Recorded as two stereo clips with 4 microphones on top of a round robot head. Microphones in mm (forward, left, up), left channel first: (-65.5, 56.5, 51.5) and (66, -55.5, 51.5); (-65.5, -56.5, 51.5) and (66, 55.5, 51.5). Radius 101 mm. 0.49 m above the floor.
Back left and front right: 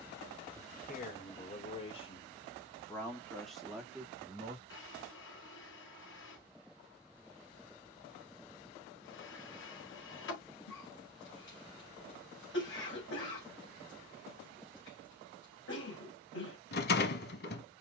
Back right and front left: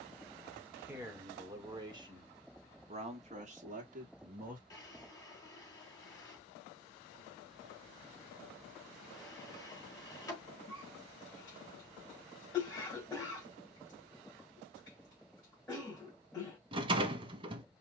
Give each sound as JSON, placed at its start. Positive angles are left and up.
{"t": 0.6, "sound": "a man speaking", "azimuth_deg": 120, "distance_m": 2.5}
{"t": 4.7, "sound": "a drawer", "azimuth_deg": 150, "distance_m": 3.0}
{"t": 10.7, "sound": "a cough", "azimuth_deg": 140, "distance_m": 3.0}
{"t": 16.7, "sound": "a rattle", "azimuth_deg": 105, "distance_m": 0.9}